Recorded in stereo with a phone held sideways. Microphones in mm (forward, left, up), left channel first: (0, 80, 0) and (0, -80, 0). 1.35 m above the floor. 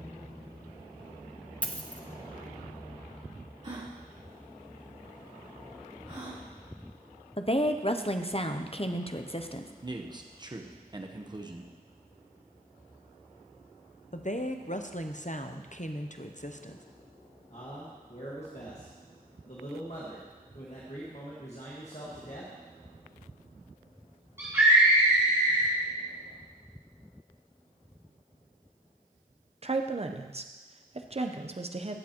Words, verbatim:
A vague rustling sound came into existence. News, truth, and a conclusion. A vague rustling sound came into existence. Ah, where was Bess? The little mother, who in that brief moment resigned herself to death? Trade balloons. If Jenkins was to have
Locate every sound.
1.6 s a dropped coin: 10° left (ahead or behind), 0.7 m
3.6 s a gasp: 45° right (ahead or behind), 3 m
7.4 s a woman speaking: 40° left (ahead or behind), 0.5 m
9.8 s a man speaking: 25° right (ahead or behind), 1.0 m
14.1 s a woman speaking: 50° left (ahead or behind), 0.7 m
17.5 s a man speaking: 45° left (ahead or behind), 1.6 m
24.4 s a scream: 15° right (ahead or behind), 1.8 m
29.6 s a woman speaking: 40° right (ahead or behind), 0.7 m